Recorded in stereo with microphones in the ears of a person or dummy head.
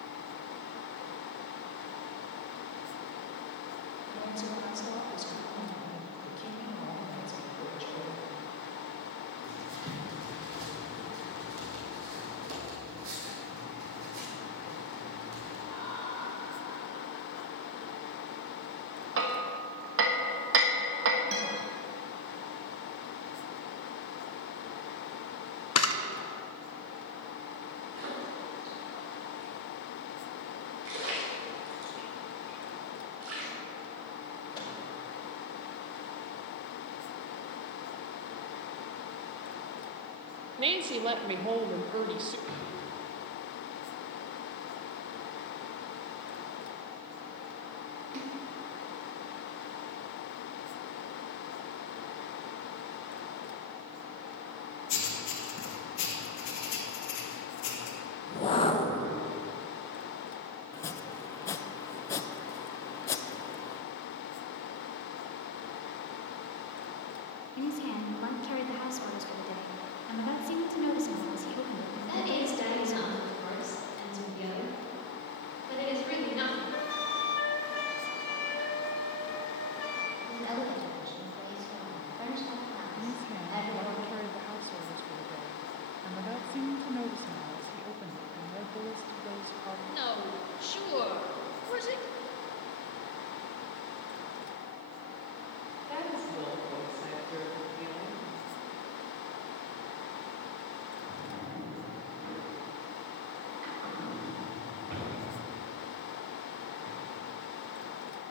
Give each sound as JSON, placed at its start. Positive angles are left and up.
{"t": 4.1, "sound": "a woman speaking", "side_deg": 75, "distance_m": 3.0}
{"t": 9.4, "sound": "writing", "side_deg": -75, "distance_m": 4.5}
{"t": 15.7, "sound": "laughter", "side_deg": -15, "distance_m": 4.0}
{"t": 19.2, "sound": "hammering", "side_deg": -70, "distance_m": 1.3}
{"t": 21.3, "sound": "a guitar", "side_deg": -80, "distance_m": 2.5}
{"t": 25.8, "sound": "a camera shutter", "side_deg": 75, "distance_m": 0.9}
{"t": 27.9, "sound": "a splash", "side_deg": -85, "distance_m": 4.0}
{"t": 34.5, "sound": "a microwave", "side_deg": 35, "distance_m": 6.0}
{"t": 40.6, "sound": "a woman speaking", "side_deg": -25, "distance_m": 0.9}
{"t": 42.5, "sound": "a drawer", "side_deg": -65, "distance_m": 3.5}
{"t": 48.1, "sound": "a splash", "side_deg": -40, "distance_m": 2.0}
{"t": 54.9, "sound": "writing", "side_deg": 60, "distance_m": 1.9}
{"t": 58.3, "sound": "a whoosh", "side_deg": 40, "distance_m": 1.0}
{"t": 60.7, "sound": "chopping", "side_deg": 25, "distance_m": 0.8}
{"t": 67.6, "sound": "a woman speaking", "side_deg": 80, "distance_m": 1.6}
{"t": 72.1, "sound": "a woman speaking", "side_deg": 70, "distance_m": 5.0}
{"t": 76.7, "sound": "a flute", "side_deg": 70, "distance_m": 1.4}
{"t": 80.2, "sound": "a woman speaking", "side_deg": -15, "distance_m": 3.5}
{"t": 83.0, "sound": "a woman speaking", "side_deg": -5, "distance_m": 0.8}
{"t": 89.9, "sound": "a woman speaking", "side_deg": 65, "distance_m": 1.3}
{"t": 95.9, "sound": "a woman speaking", "side_deg": -5, "distance_m": 4.0}
{"t": 101.1, "sound": "a drawer", "side_deg": -60, "distance_m": 4.0}